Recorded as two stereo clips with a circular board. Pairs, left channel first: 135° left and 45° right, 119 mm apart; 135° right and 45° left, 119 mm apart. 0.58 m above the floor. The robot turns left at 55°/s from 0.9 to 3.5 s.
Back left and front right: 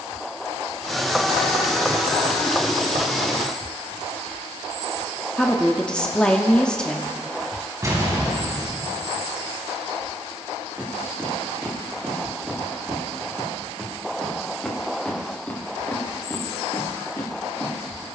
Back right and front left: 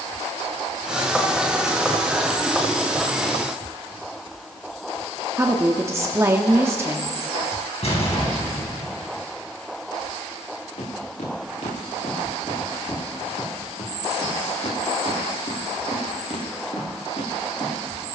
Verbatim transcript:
Probably the display amused him.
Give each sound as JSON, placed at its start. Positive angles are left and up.
{"t": 5.4, "sound": "a woman speaking", "azimuth_deg": 65, "distance_m": 1.0}
{"t": 7.8, "sound": "an explosion", "azimuth_deg": -105, "distance_m": 3.5}
{"t": 10.8, "sound": "footsteps", "azimuth_deg": -115, "distance_m": 6.0}